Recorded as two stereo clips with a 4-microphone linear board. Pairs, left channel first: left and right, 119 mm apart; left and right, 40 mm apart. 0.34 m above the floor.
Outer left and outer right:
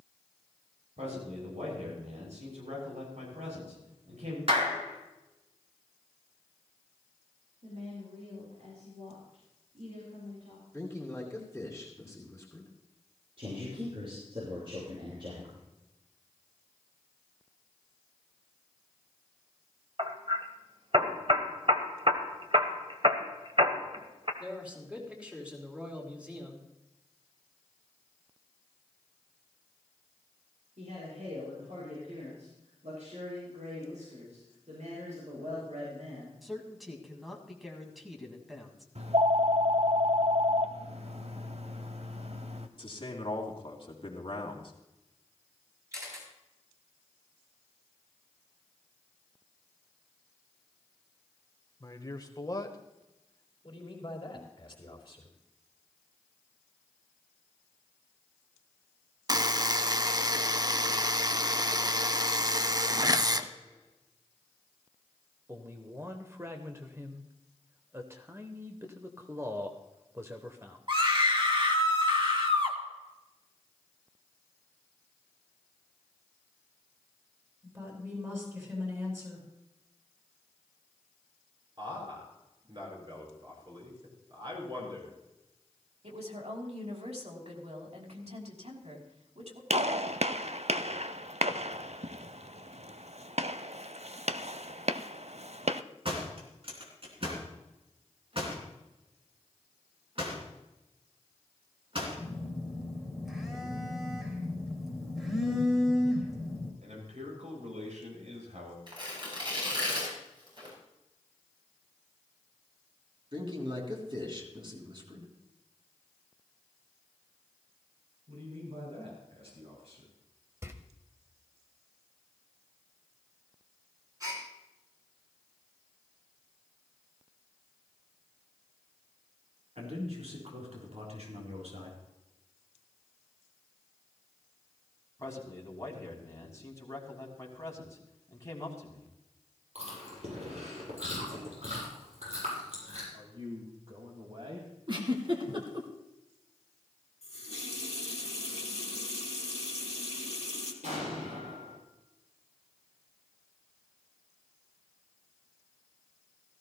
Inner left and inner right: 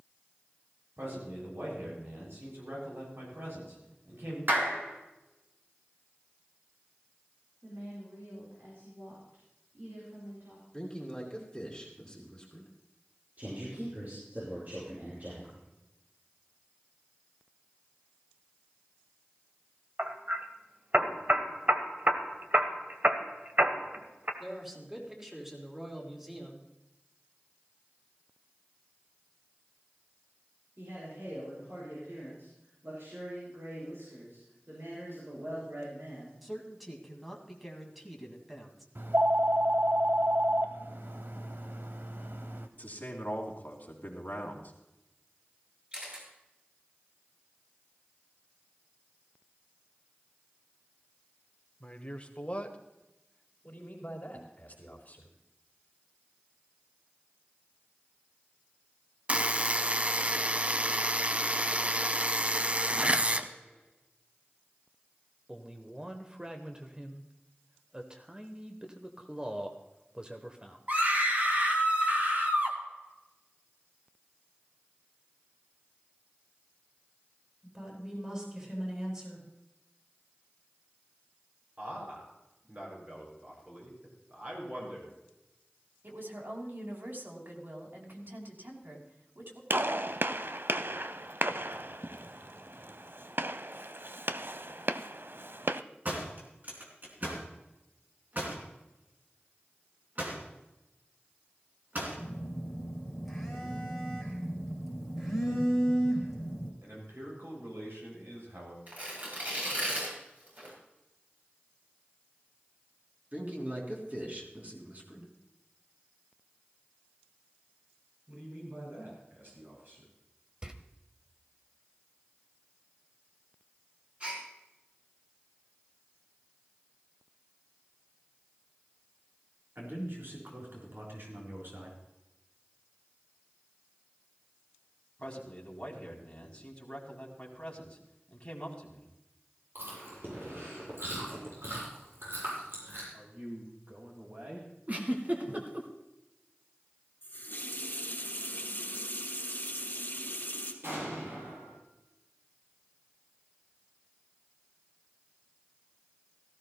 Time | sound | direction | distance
1.0 | a man speaking | 70° right (ahead or behind) | 7 m
4.5 | a clap | 55° right (ahead or behind) | 4 m
7.6 | a woman speaking | 75° right (ahead or behind) | 5 m
10.7 | a man speaking | 10° left (ahead or behind) | 2.5 m
13.4 | a man speaking | 50° right (ahead or behind) | 5.5 m
20.0 | hammering | 45° right (ahead or behind) | 1.3 m
24.4 | a man speaking | 10° right (ahead or behind) | 3.5 m
30.8 | a man speaking | 75° right (ahead or behind) | 6.5 m
36.4 | a man speaking | centre (ahead or behind) | 2.5 m
39.0 | a phone ringing | 60° right (ahead or behind) | 0.9 m
42.8 | a man speaking | 50° left (ahead or behind) | 3 m
45.9 | a camera shutter | 30° right (ahead or behind) | 7 m
51.8 | a man speaking | 30° left (ahead or behind) | 1.4 m
53.6 | a man speaking | 45° left (ahead or behind) | 4 m
59.3 | a buzzer | 35° right (ahead or behind) | 0.6 m
65.5 | a man speaking | 20° right (ahead or behind) | 1.1 m
70.9 | a scream | 45° right (ahead or behind) | 2 m
77.6 | a woman speaking | 25° right (ahead or behind) | 8 m
81.8 | a man speaking | 45° right (ahead or behind) | 5 m
86.0 | a woman speaking | 60° right (ahead or behind) | 3 m
89.7 | a gunshot | 65° right (ahead or behind) | 0.5 m
96.0 | a door slam | 50° right (ahead or behind) | 3.5 m
102.2 | a phone buzzing | centre (ahead or behind) | 4.5 m
106.8 | a man speaking | 80° right | 7.5 m
108.9 | tearing paper | 40° right (ahead or behind) | 7 m
113.3 | a man speaking | 45° right (ahead or behind) | 3.5 m
118.3 | a man speaking | 55° right (ahead or behind) | 7.5 m
120.6 | a door slam | 20° right (ahead or behind) | 1.1 m
124.2 | a gasp | 30° right (ahead or behind) | 4 m
129.8 | a man speaking | 65° right (ahead or behind) | 4.5 m
135.2 | a man speaking | 25° left (ahead or behind) | 3 m
139.8 | chewing | 70° right (ahead or behind) | 7.5 m
143.1 | a man speaking | 50° right (ahead or behind) | 2 m
144.9 | a giggle | 40° right (ahead or behind) | 1.8 m
147.2 | a running tap | 60° left (ahead or behind) | 3 m
150.8 | an explosion | 85° right | 7 m